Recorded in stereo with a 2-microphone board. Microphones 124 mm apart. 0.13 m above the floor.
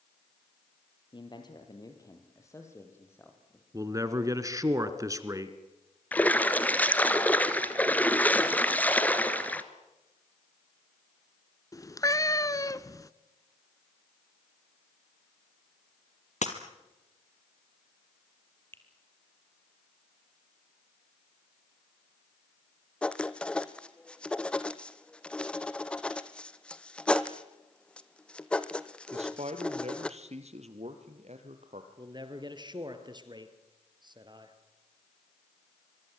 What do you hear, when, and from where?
1.1 s a man speaking: 40° left (ahead or behind), 4 m; by 3.6 s 15° left (ahead or behind), 6.5 m
3.7 s a man speaking: 25° right (ahead or behind), 1.8 m
6.1 s a splash: 15° left (ahead or behind), 1.5 m
11.7 s a cat meowing: 30° left (ahead or behind), 0.7 m
16.4 s breaking glass: 70° left (ahead or behind), 2.5 m
18.7 s a finger snap: 15° left (ahead or behind), 3 m
23.0 s writing: 10° left (ahead or behind), 1.1 m
29.1 s a man speaking: 60° right (ahead or behind), 3 m
32.0 s a man speaking: 35° right (ahead or behind), 3 m